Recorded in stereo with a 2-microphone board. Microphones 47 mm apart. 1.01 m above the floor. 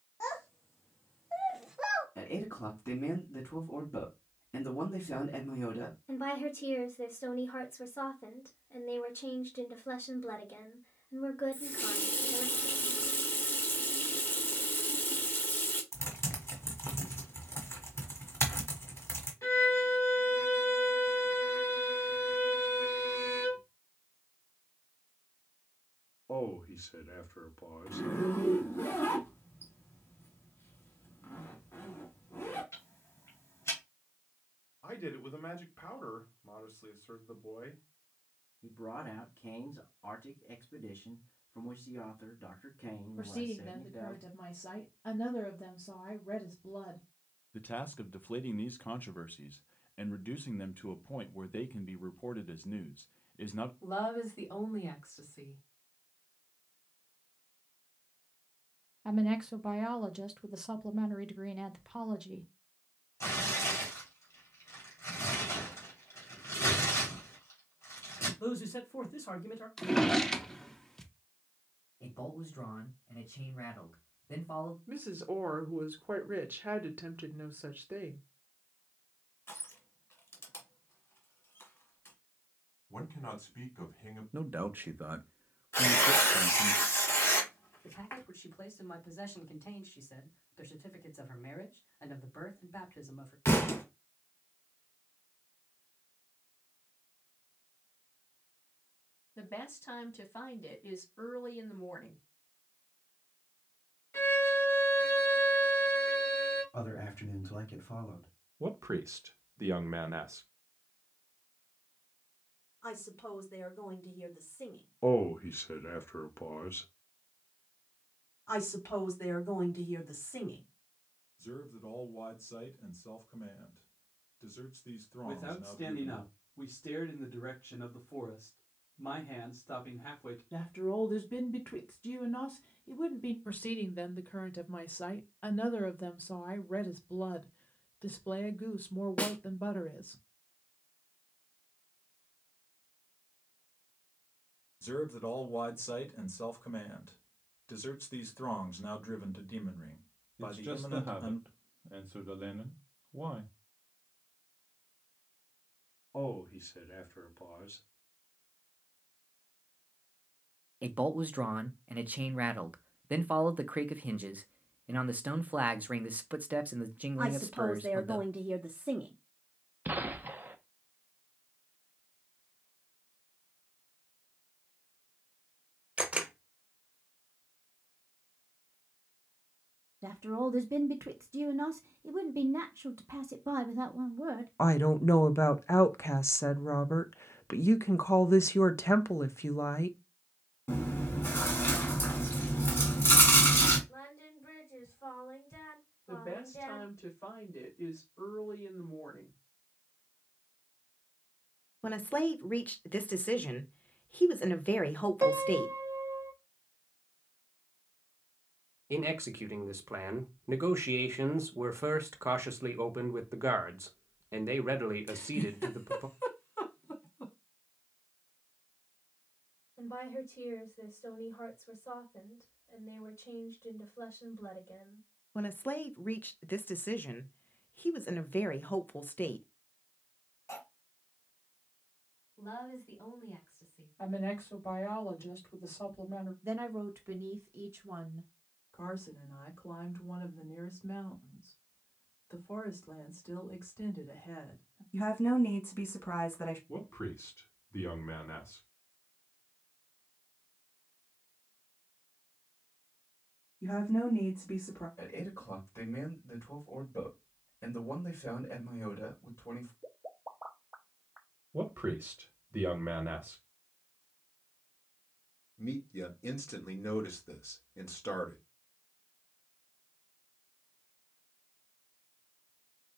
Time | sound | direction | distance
0.2 | a child speaking | 75° left (ahead or behind) | 1.0 m
2.1 | a man speaking | 70° left (ahead or behind) | 2.5 m
6.1 | a woman speaking | 60° left (ahead or behind) | 1.6 m
11.5 | a running tap | 45° left (ahead or behind) | 1.0 m
15.9 | typing on a keyboard | 60° left (ahead or behind) | 1.6 m
19.4 | a violin | 85° left | 2 m
26.3 | a man speaking | 80° left | 1.2 m
27.9 | a zipper | 60° left (ahead or behind) | 2 m
32.7 | ticking | 70° left (ahead or behind) | 3 m
34.8 | a man speaking | 60° left (ahead or behind) | 1.7 m
38.6 | a man speaking | 55° left (ahead or behind) | 2.5 m
43.2 | a woman speaking | 55° left (ahead or behind) | 1.1 m
47.5 | a man speaking | 35° left (ahead or behind) | 0.6 m
53.8 | a woman speaking | 80° left | 2 m
59.0 | a woman speaking | 15° right (ahead or behind) | 0.6 m
63.2 | tearing paper | 75° left (ahead or behind) | 2.5 m
68.4 | a man speaking | 80° left | 1.9 m
69.8 | a drawer | 10° left (ahead or behind) | 0.6 m
72.0 | a man speaking | 70° left (ahead or behind) | 2.5 m
74.9 | a woman speaking | 45° right (ahead or behind) | 0.9 m
79.5 | crushing | 60° left (ahead or behind) | 1.8 m
82.9 | a man speaking | 80° left | 3 m
84.3 | a man speaking | 45° right (ahead or behind) | 0.6 m
85.7 | tearing paper | 65° left (ahead or behind) | 2 m
87.8 | a man speaking | 65° left (ahead or behind) | 2.5 m
93.5 | a thud | 65° left (ahead or behind) | 2 m
99.4 | a woman speaking | 55° left (ahead or behind) | 1.4 m
104.1 | a violin | 55° left (ahead or behind) | 1.8 m
106.7 | a man speaking | 70° left (ahead or behind) | 2.5 m
108.6 | a man speaking | 80° right | 0.7 m
112.8 | a woman speaking | 65° left (ahead or behind) | 1.5 m
115.0 | a man speaking | 55° left (ahead or behind) | 0.7 m
118.5 | a woman speaking | 85° left | 2.5 m
121.4 | a man speaking | 80° left | 3 m
125.2 | a man speaking | 65° left (ahead or behind) | 2 m
130.5 | a woman speaking | 45° left (ahead or behind) | 1.0 m
133.4 | a woman speaking | 35° left (ahead or behind) | 0.8 m
139.2 | a snare drum | 30° left (ahead or behind) | 0.8 m
144.8 | a man speaking | 55° left (ahead or behind) | 1.4 m
150.4 | a man speaking | 40° right (ahead or behind) | 0.6 m
156.1 | a man speaking | 65° left (ahead or behind) | 1.6 m
160.8 | a man speaking | 35° right (ahead or behind) | 0.5 m
167.2 | a woman speaking | 35° right (ahead or behind) | 0.7 m
169.8 | a gunshot | 40° right (ahead or behind) | 0.6 m
176.0 | a camera shutter | 25° right (ahead or behind) | 1.1 m
180.0 | a woman speaking | 70° right (ahead or behind) | 0.6 m
184.6 | a woman speaking | 65° left (ahead or behind) | 0.5 m
190.7 | chewing | 55° left (ahead or behind) | 1.6 m
193.9 | singing | 85° left | 3 m
196.1 | a woman speaking | 75° left (ahead or behind) | 3 m
201.8 | a woman speaking | 35° left (ahead or behind) | 0.7 m
205.2 | a piano | 80° right | 0.6 m
208.9 | a man speaking | 65° right (ahead or behind) | 0.8 m
215.1 | a giggle | 50° left (ahead or behind) | 1.2 m
219.8 | a woman speaking | 80° left | 3.5 m
225.3 | a woman speaking | 40° left (ahead or behind) | 0.5 m
230.5 | cutlery clinking | 90° left | 3 m
232.4 | a woman speaking | 75° left (ahead or behind) | 3 m
234.0 | a woman speaking | 70° left (ahead or behind) | 2 m
236.4 | a woman speaking | 55° right (ahead or behind) | 0.7 m
238.7 | a woman speaking | 80° left | 2 m
244.9 | a woman speaking | 55° left (ahead or behind) | 1.6 m
246.7 | a man speaking | 70° left (ahead or behind) | 2.5 m
253.6 | a woman speaking | 75° left (ahead or behind) | 1.4 m
255.0 | a man speaking | 80° left | 3.5 m
259.8 | a pop | 25° right (ahead or behind) | 0.8 m
261.5 | a man speaking | 40° right (ahead or behind) | 1.0 m
265.6 | a man speaking | 70° left (ahead or behind) | 1.4 m